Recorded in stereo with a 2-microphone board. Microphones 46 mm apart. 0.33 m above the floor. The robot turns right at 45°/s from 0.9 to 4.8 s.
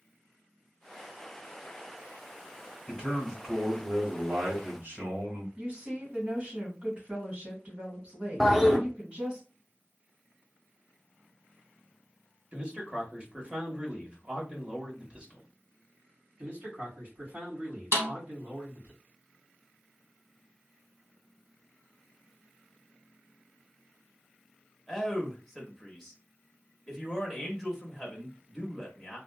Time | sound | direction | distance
2.9 | a man speaking | 155° left | 1.6 m
5.6 | a woman speaking | 25° right (ahead or behind) | 2 m
8.4 | a toilet flushing | centre (ahead or behind) | 0.5 m
12.5 | a man speaking | 20° right (ahead or behind) | 1.0 m
16.4 | a man speaking | 35° right (ahead or behind) | 2 m
17.9 | a snare drum | 80° right | 0.7 m
24.9 | a man speaking | 5° left (ahead or behind) | 0.9 m